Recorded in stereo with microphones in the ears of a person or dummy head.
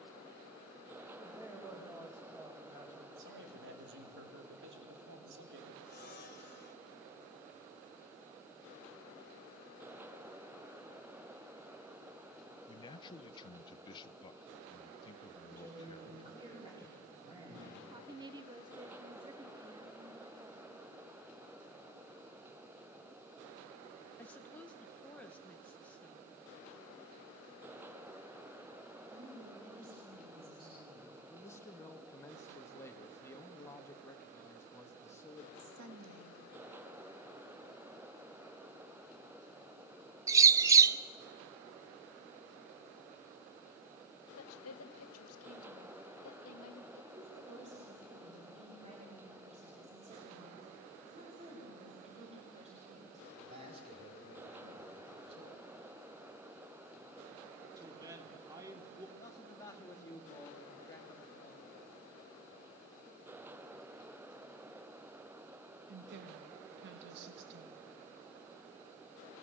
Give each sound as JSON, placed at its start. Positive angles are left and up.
{"t": 1.2, "sound": "a man speaking", "side_deg": -15, "distance_m": 6.0}
{"t": 3.2, "sound": "a man speaking", "side_deg": -60, "distance_m": 3.5}
{"t": 5.8, "sound": "a blender", "side_deg": 45, "distance_m": 2.0}
{"t": 12.7, "sound": "a man speaking", "side_deg": 25, "distance_m": 0.9}
{"t": 15.3, "sound": "a man speaking", "side_deg": -25, "distance_m": 10.0}
{"t": 17.9, "sound": "a woman speaking", "side_deg": -25, "distance_m": 1.3}
{"t": 24.2, "sound": "a woman speaking", "side_deg": 10, "distance_m": 1.6}
{"t": 29.1, "sound": "a woman speaking", "side_deg": -45, "distance_m": 6.0}
{"t": 31.3, "sound": "a man speaking", "side_deg": 10, "distance_m": 1.7}
{"t": 35.6, "sound": "a woman speaking", "side_deg": -85, "distance_m": 2.5}
{"t": 40.3, "sound": "a bird", "side_deg": -10, "distance_m": 0.7}
{"t": 44.4, "sound": "a woman speaking", "side_deg": 80, "distance_m": 2.0}
{"t": 47.1, "sound": "a woman speaking", "side_deg": -35, "distance_m": 5.0}
{"t": 53.4, "sound": "a man speaking", "side_deg": -25, "distance_m": 5.0}
{"t": 57.8, "sound": "a man speaking", "side_deg": -15, "distance_m": 3.5}
{"t": 59.2, "sound": "a man speaking", "side_deg": 20, "distance_m": 3.5}
{"t": 65.9, "sound": "a woman speaking", "side_deg": -55, "distance_m": 2.0}